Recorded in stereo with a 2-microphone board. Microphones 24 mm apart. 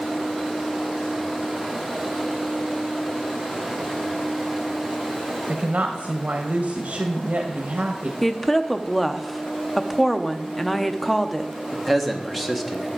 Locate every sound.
5.5 s a woman speaking: 70° right (ahead or behind), 1.0 m
8.2 s a woman speaking: 5° left (ahead or behind), 0.5 m
11.7 s a man speaking: 5° left (ahead or behind), 1.1 m